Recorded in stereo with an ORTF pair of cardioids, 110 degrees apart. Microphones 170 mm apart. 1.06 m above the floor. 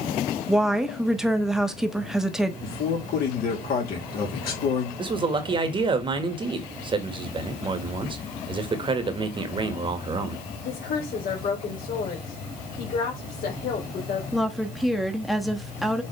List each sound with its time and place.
0.5 s a woman speaking: 5° right, 1.4 m
2.6 s a man speaking: 65° left, 3.5 m
5.0 s a man speaking: 30° right, 1.9 m
10.7 s a woman speaking: 60° left, 3 m
14.3 s a woman speaking: straight ahead, 1.6 m